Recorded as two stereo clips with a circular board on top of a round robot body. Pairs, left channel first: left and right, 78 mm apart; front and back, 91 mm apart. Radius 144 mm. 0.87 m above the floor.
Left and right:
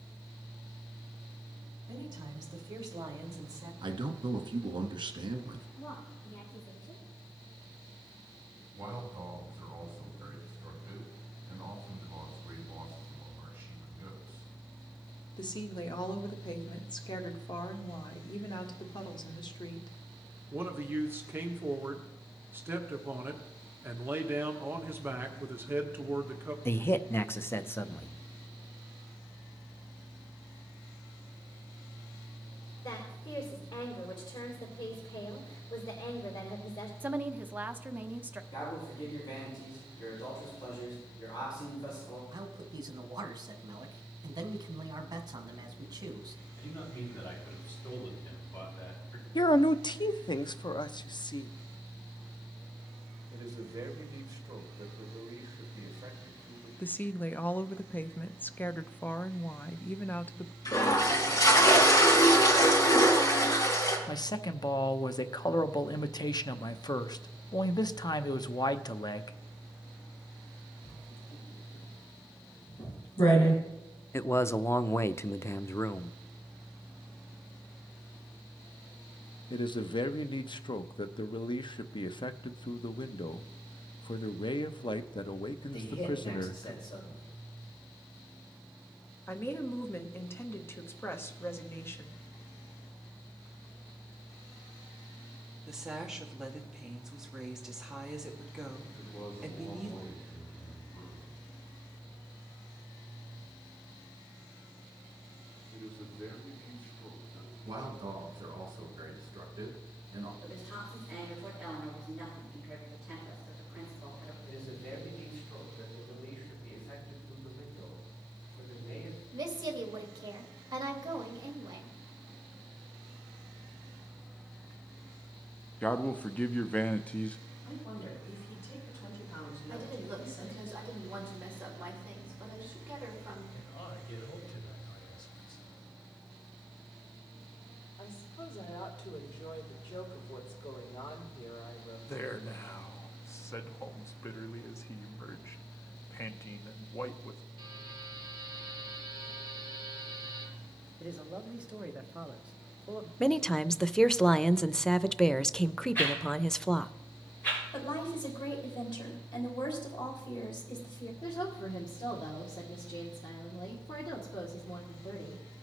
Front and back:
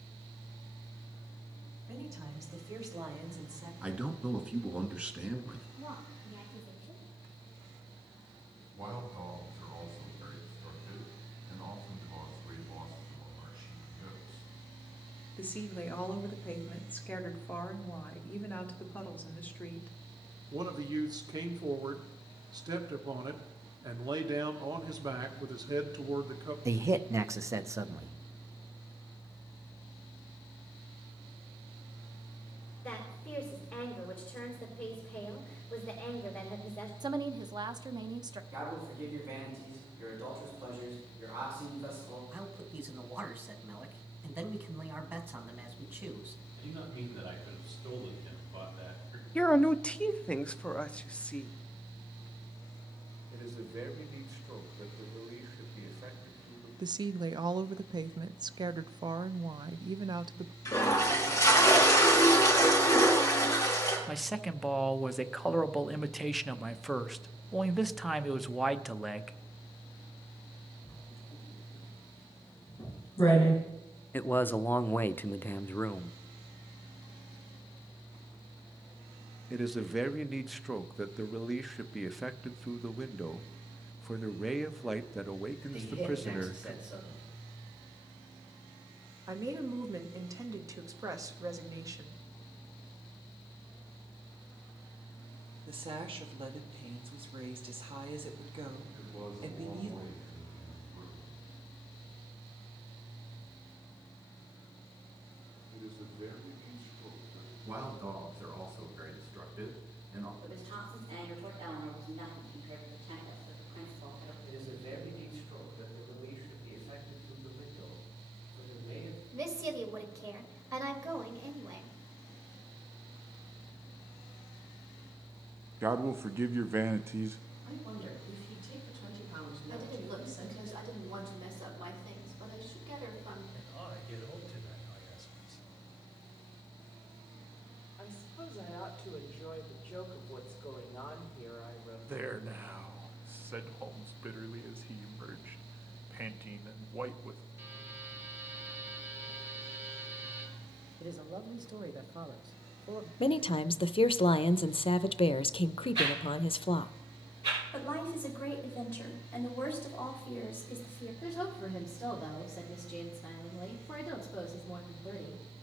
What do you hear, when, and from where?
1.9 s a woman speaking: 125° right, 3 m; by 3.7 s 135° right, 2 m
3.8 s a man speaking: 105° right, 1.5 m
5.8 s a woman speaking: 125° left, 7 m
8.7 s a man speaking: 150° right, 5 m
15.4 s a woman speaking: 70° left, 1.5 m
20.5 s a man speaking: 150° right, 1.3 m
26.6 s a man speaking: 135° left, 0.9 m
32.8 s a woman speaking: 80° left, 3.5 m
37.0 s a woman speaking: 155° right, 1.0 m
38.5 s a man speaking: 120° left, 8 m
42.3 s a man speaking: 115° right, 1.9 m
46.6 s a man speaking: 150° left, 7 m
49.4 s a woman speaking: 75° left, 0.6 m
53.3 s a man speaking: 130° right, 2 m
56.8 s a woman speaking: 155° left, 0.5 m
60.6 s a toilet flushing: 55° left, 3.5 m
64.1 s a man speaking: 90° left, 0.8 m
70.8 s writing: 55° left, 3 m
74.1 s a man speaking: 55° left, 0.7 m
79.5 s a man speaking: 90° left, 0.7 m
85.7 s a man speaking: 105° left, 5 m
89.3 s a woman speaking: 140° left, 1.2 m
95.7 s a woman speaking: 175° right, 2 m
98.9 s a man speaking: 145° left, 5.5 m
105.7 s a man speaking: 160° left, 6 m
107.6 s a man speaking: 125° right, 3.5 m
110.4 s a woman speaking: straight behind, 5.5 m
114.4 s a man speaking: 165° left, 7.5 m
119.3 s a woman speaking: 125° right, 2.0 m
125.8 s a man speaking: 145° left, 0.7 m
127.6 s a woman speaking: 150° left, 7.5 m
129.7 s a woman speaking: 155° right, 4.5 m
133.5 s a man speaking: 90° left, 4.5 m
138.0 s a woman speaking: 75° left, 3.5 m
142.1 s a man speaking: 125° left, 1.1 m
147.6 s a buzzer: 115° right, 3.5 m
151.0 s a man speaking: 160° right, 1.2 m
153.2 s a woman speaking: 5° left, 0.6 m
155.9 s a whoosh: 160° left, 5.5 m
157.7 s a woman speaking: 65° left, 3.5 m
161.2 s a woman speaking: 85° left, 2.5 m